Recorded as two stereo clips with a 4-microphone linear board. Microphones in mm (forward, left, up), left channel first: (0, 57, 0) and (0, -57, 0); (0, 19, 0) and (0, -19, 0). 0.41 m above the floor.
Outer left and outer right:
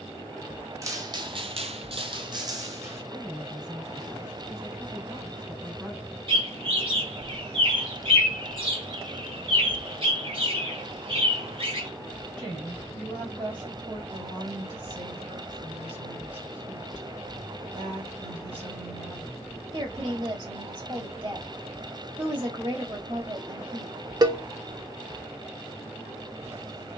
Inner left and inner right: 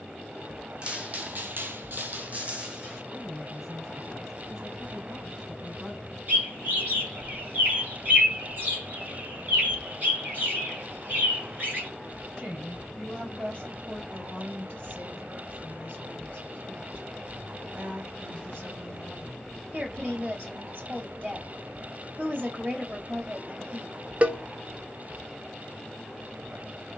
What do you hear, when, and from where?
0.8 s footsteps: 25° right (ahead or behind), 1.3 m
3.1 s a woman speaking: 5° right (ahead or behind), 1.7 m
6.3 s a bird: 50° right (ahead or behind), 1.6 m
12.4 s a woman speaking: 45° right (ahead or behind), 2.5 m
14.1 s a woman speaking: 55° right (ahead or behind), 2.5 m
19.7 s a woman speaking: 45° right (ahead or behind), 2 m
24.2 s a cowbell: 35° right (ahead or behind), 0.5 m